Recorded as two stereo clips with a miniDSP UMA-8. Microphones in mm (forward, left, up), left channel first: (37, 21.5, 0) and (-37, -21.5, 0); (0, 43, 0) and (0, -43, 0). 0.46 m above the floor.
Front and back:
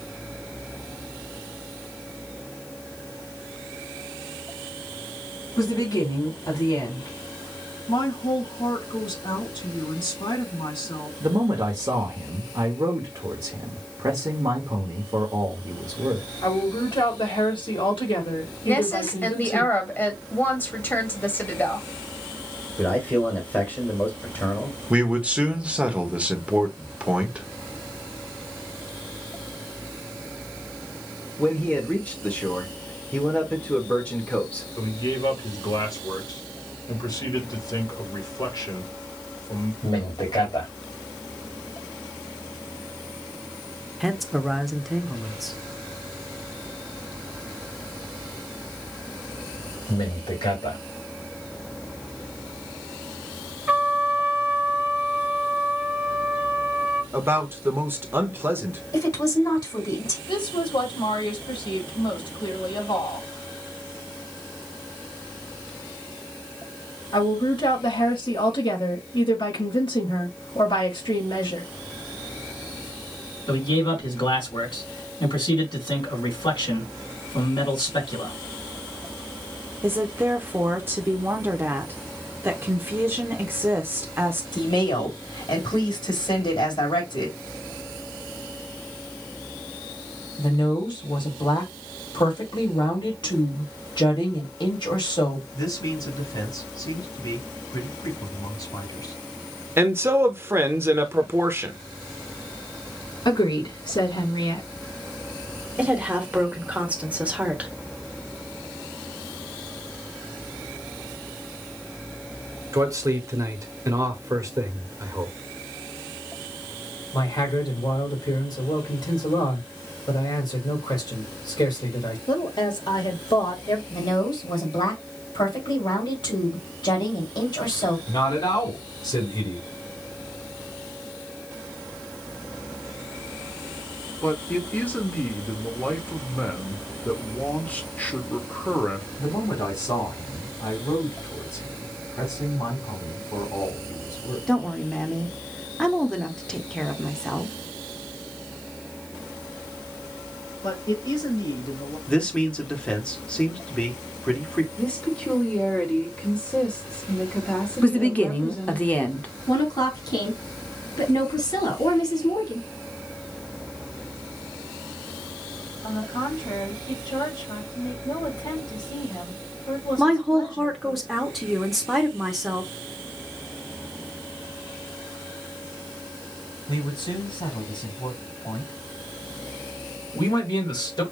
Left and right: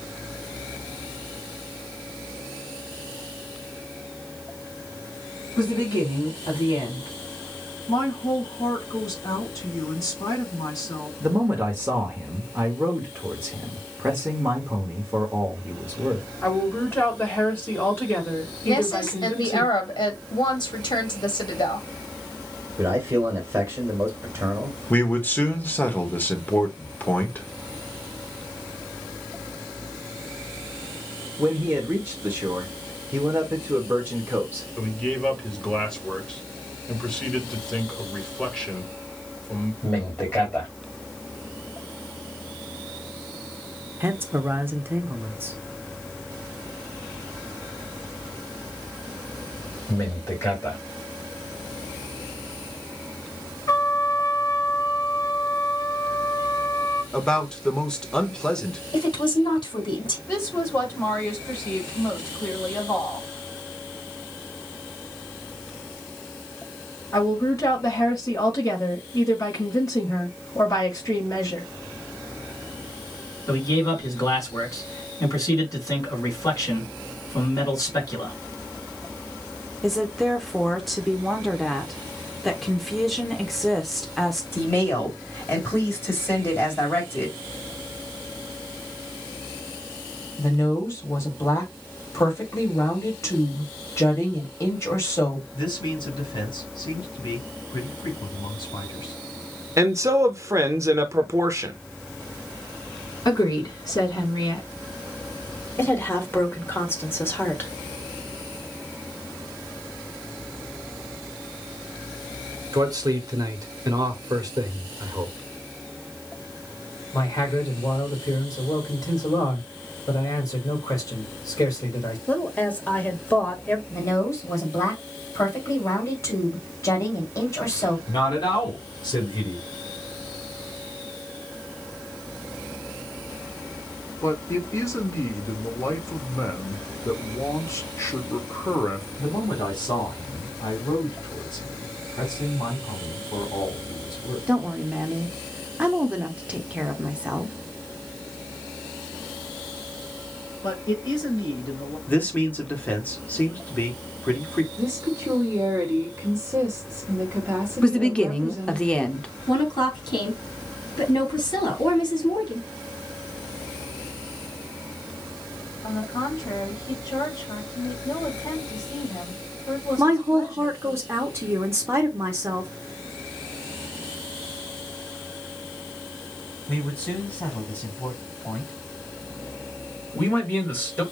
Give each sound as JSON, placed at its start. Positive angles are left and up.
{"t": 5.6, "sound": "a woman speaking", "azimuth_deg": 70, "distance_m": 3.0}
{"t": 7.9, "sound": "a woman speaking", "azimuth_deg": 45, "distance_m": 4.0}
{"t": 11.2, "sound": "a man speaking", "azimuth_deg": -145, "distance_m": 1.1}
{"t": 16.4, "sound": "a woman speaking", "azimuth_deg": 30, "distance_m": 4.0}
{"t": 18.6, "sound": "a woman speaking", "azimuth_deg": 95, "distance_m": 2.0}
{"t": 22.8, "sound": "a man speaking", "azimuth_deg": -30, "distance_m": 2.0}
{"t": 24.9, "sound": "a man speaking", "azimuth_deg": 145, "distance_m": 1.2}
{"t": 31.4, "sound": "a man speaking", "azimuth_deg": -35, "distance_m": 1.4}
{"t": 34.8, "sound": "a man speaking", "azimuth_deg": 10, "distance_m": 2.0}
{"t": 39.8, "sound": "a man speaking", "azimuth_deg": 25, "distance_m": 3.0}
{"t": 44.0, "sound": "a man speaking", "azimuth_deg": -60, "distance_m": 0.8}
{"t": 49.9, "sound": "a man speaking", "azimuth_deg": 35, "distance_m": 5.0}
{"t": 53.7, "sound": "a trumpet", "azimuth_deg": 135, "distance_m": 0.8}
{"t": 57.1, "sound": "a man speaking", "azimuth_deg": 165, "distance_m": 1.1}
{"t": 58.9, "sound": "a woman speaking", "azimuth_deg": 75, "distance_m": 2.5}
{"t": 60.3, "sound": "a woman speaking", "azimuth_deg": 35, "distance_m": 4.0}
{"t": 67.1, "sound": "a woman speaking", "azimuth_deg": 40, "distance_m": 4.0}
{"t": 73.5, "sound": "a man speaking", "azimuth_deg": 45, "distance_m": 4.0}
{"t": 79.8, "sound": "a woman speaking", "azimuth_deg": 180, "distance_m": 0.8}
{"t": 84.5, "sound": "a woman speaking", "azimuth_deg": 30, "distance_m": 3.5}
{"t": 90.4, "sound": "a woman speaking", "azimuth_deg": 40, "distance_m": 2.0}
{"t": 95.5, "sound": "a man speaking", "azimuth_deg": 65, "distance_m": 3.5}
{"t": 99.8, "sound": "a man speaking", "azimuth_deg": -110, "distance_m": 0.9}
{"t": 103.2, "sound": "a woman speaking", "azimuth_deg": 50, "distance_m": 3.5}
{"t": 105.8, "sound": "a woman speaking", "azimuth_deg": 140, "distance_m": 1.6}
{"t": 112.7, "sound": "a man speaking", "azimuth_deg": -115, "distance_m": 1.4}
{"t": 117.1, "sound": "a man speaking", "azimuth_deg": 55, "distance_m": 3.0}
{"t": 122.3, "sound": "a woman speaking", "azimuth_deg": 25, "distance_m": 1.4}
{"t": 123.9, "sound": "a woman speaking", "azimuth_deg": 45, "distance_m": 2.5}
{"t": 128.1, "sound": "a man speaking", "azimuth_deg": 60, "distance_m": 3.5}
{"t": 134.2, "sound": "a man speaking", "azimuth_deg": 85, "distance_m": 1.3}
{"t": 139.2, "sound": "a man speaking", "azimuth_deg": 65, "distance_m": 3.0}
{"t": 144.5, "sound": "a woman speaking", "azimuth_deg": -40, "distance_m": 1.1}
{"t": 150.6, "sound": "a man speaking", "azimuth_deg": 55, "distance_m": 4.0}
{"t": 152.1, "sound": "a man speaking", "azimuth_deg": 85, "distance_m": 1.3}
{"t": 154.8, "sound": "a woman speaking", "azimuth_deg": -40, "distance_m": 1.6}
{"t": 157.8, "sound": "a woman speaking", "azimuth_deg": 45, "distance_m": 0.9}
{"t": 159.5, "sound": "a woman speaking", "azimuth_deg": 65, "distance_m": 5.0}
{"t": 165.8, "sound": "a woman speaking", "azimuth_deg": 50, "distance_m": 2.0}
{"t": 170.0, "sound": "a woman speaking", "azimuth_deg": -65, "distance_m": 1.3}
{"t": 176.7, "sound": "a man speaking", "azimuth_deg": 25, "distance_m": 4.5}
{"t": 180.1, "sound": "a man speaking", "azimuth_deg": 25, "distance_m": 2.5}